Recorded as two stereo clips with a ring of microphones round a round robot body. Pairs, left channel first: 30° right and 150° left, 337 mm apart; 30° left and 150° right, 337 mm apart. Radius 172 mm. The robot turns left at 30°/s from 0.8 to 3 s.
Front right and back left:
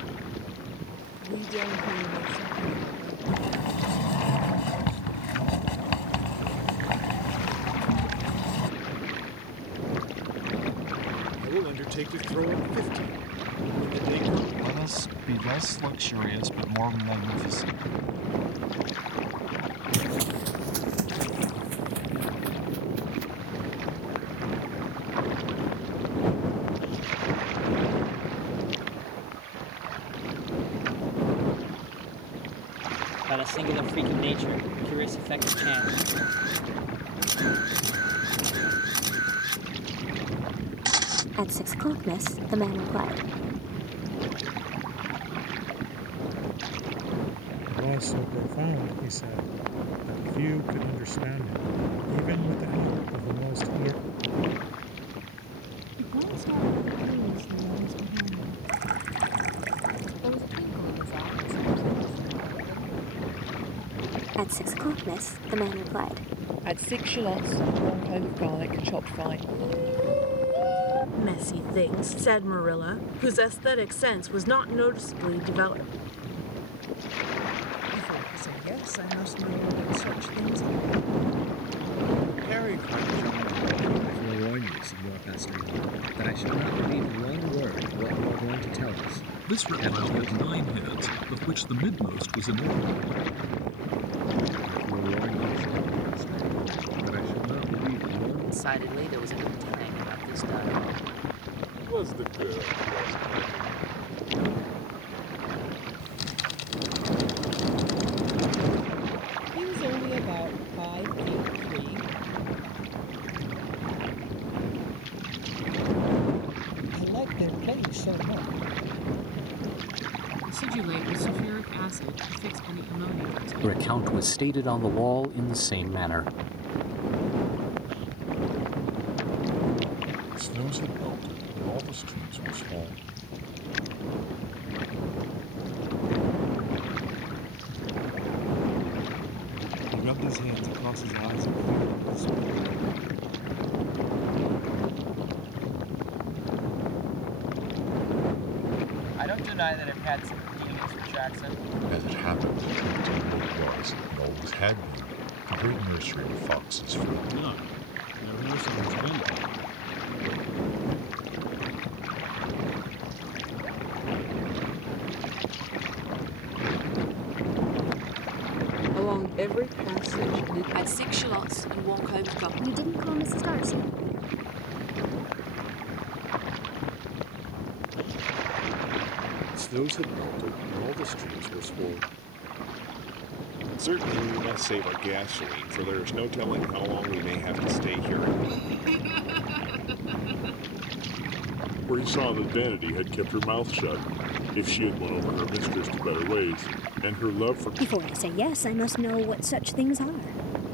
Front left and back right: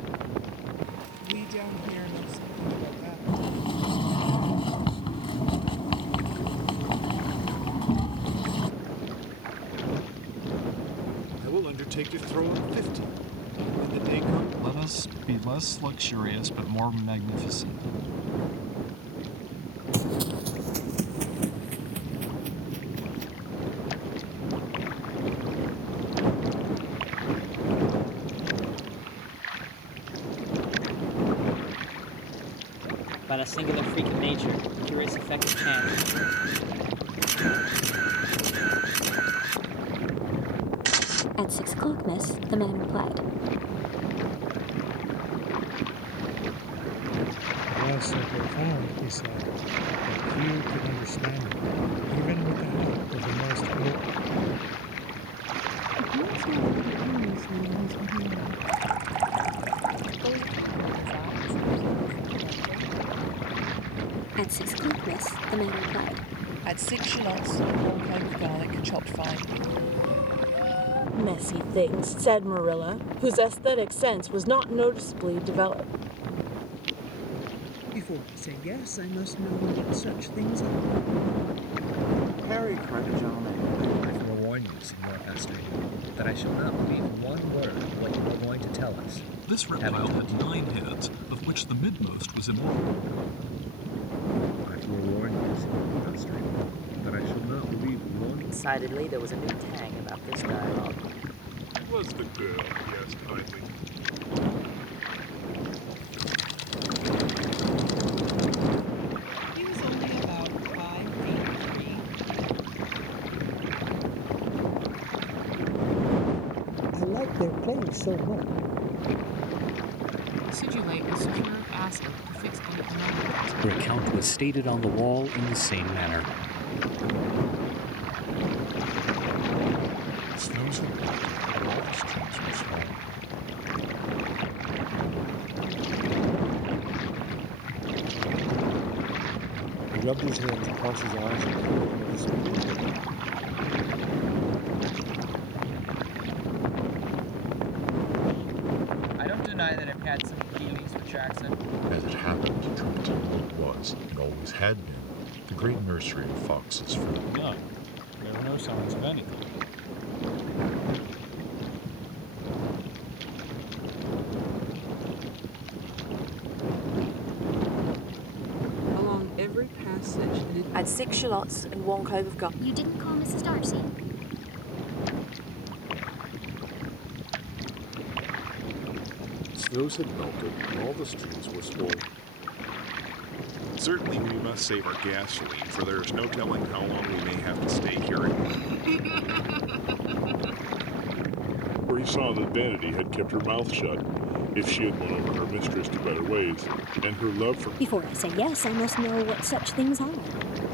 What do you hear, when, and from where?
1.2 s a woman speaking: 105° right; by 3.2 s 155° right
3.3 s a sliding door: 45° right
11.4 s a man speaking: 170° right
14.6 s a man speaking: 175° left
19.9 s footsteps: 130° left; by 23.3 s 140° left
33.3 s a man speaking: 90° left
35.4 s a camera shutter: 140° right
41.4 s a woman speaking: 85° left
47.7 s a man speaking: 95° left
56.0 s a woman speaking: 155° left
58.6 s dripping: 150° right
60.2 s a woman speaking: 5° left
64.4 s a woman speaking: 75° left
66.7 s a woman speaking: 125° right
69.5 s a shout: 15° right
71.2 s a woman speaking: 75° right
77.9 s a woman speaking: 35° right
82.4 s a woman speaking: 140° left
84.0 s a man speaking: 35° left
89.5 s a man speaking: 25° left
94.7 s a man speaking: 90° left
98.5 s a man speaking: 130° left
101.8 s a man speaking: 135° right
106.0 s typing on a keyboard: 5° right
109.5 s a woman speaking: 75° left
116.9 s a man speaking: 50° right
120.5 s a woman speaking: 150° right
123.6 s a man speaking: 30° left
130.3 s a man speaking: 135° right
139.9 s a man speaking: 70° right
149.2 s a woman speaking: 150° left
151.9 s a man speaking: 175° left
157.3 s a man speaking: 20° left
168.9 s a woman speaking: 120° right
170.7 s a woman speaking: 130° left
172.6 s a woman speaking: 70° left
179.5 s a man speaking: 100° left
183.8 s a man speaking: 150° right
188.4 s laughter: 170° left
191.9 s a man speaking: 95° right
197.8 s a woman speaking: 15° right